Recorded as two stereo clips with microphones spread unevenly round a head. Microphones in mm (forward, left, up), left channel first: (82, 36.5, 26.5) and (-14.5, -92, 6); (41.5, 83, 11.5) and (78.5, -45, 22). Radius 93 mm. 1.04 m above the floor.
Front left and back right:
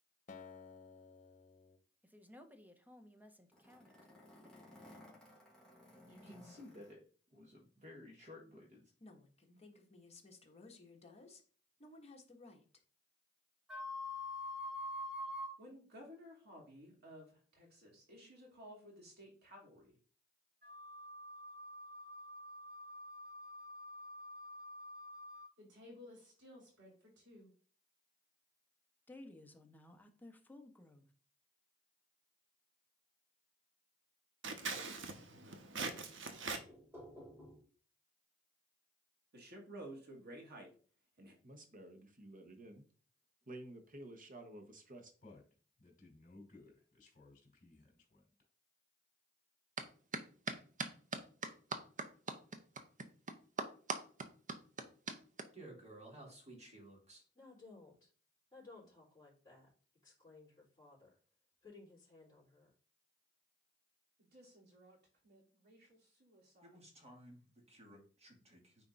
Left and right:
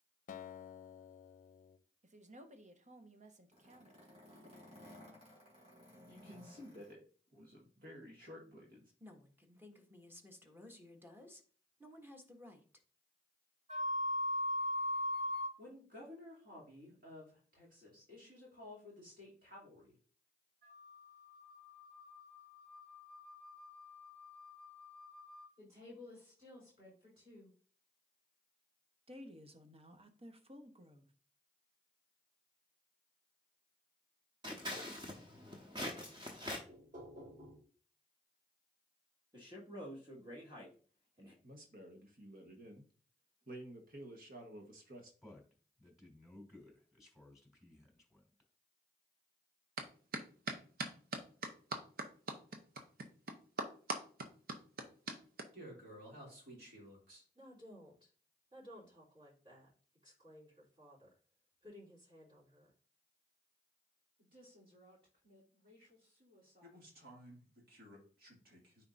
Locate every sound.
0.3 s a guitar: 105° left, 0.5 m
2.0 s a woman speaking: 55° right, 0.9 m
3.5 s a zipper: 35° right, 2.5 m
6.1 s a man speaking: 90° right, 1.6 m
9.0 s a woman speaking: straight ahead, 1.5 m
13.7 s a flute: 40° right, 2 m
15.6 s a woman speaking: 115° right, 3 m
20.6 s a flute: 100° right, 2.5 m
25.6 s a woman speaking: 135° right, 4.5 m
29.1 s a woman speaking: 30° right, 1.1 m
34.4 s scissors: 140° right, 0.8 m
36.7 s knocking: 50° right, 2.5 m
39.3 s a man speaking: 140° right, 1.7 m
41.4 s a man speaking: 100° right, 1.2 m
45.2 s a man speaking: 15° left, 3.5 m
49.8 s a clap: 90° right, 0.7 m
55.5 s a man speaking: 80° right, 2.5 m
57.4 s a woman speaking: 20° right, 3.5 m
64.2 s a woman speaking: 115° right, 3 m
66.6 s a man speaking: 80° right, 2 m